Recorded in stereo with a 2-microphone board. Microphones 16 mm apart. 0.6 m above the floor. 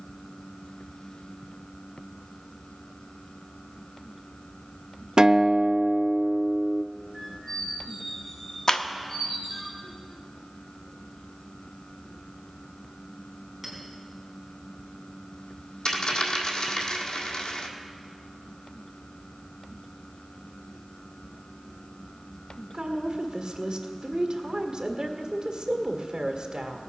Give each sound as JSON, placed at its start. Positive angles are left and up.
{"t": 5.2, "sound": "a guitar", "side_deg": -50, "distance_m": 0.6}
{"t": 7.1, "sound": "a squeak", "side_deg": 25, "distance_m": 6.0}
{"t": 8.7, "sound": "a clap", "side_deg": 40, "distance_m": 0.7}
{"t": 13.6, "sound": "a clink", "side_deg": 0, "distance_m": 3.5}
{"t": 15.8, "sound": "a dropped coin", "side_deg": 60, "distance_m": 1.6}
{"t": 22.7, "sound": "a woman speaking", "side_deg": -60, "distance_m": 1.7}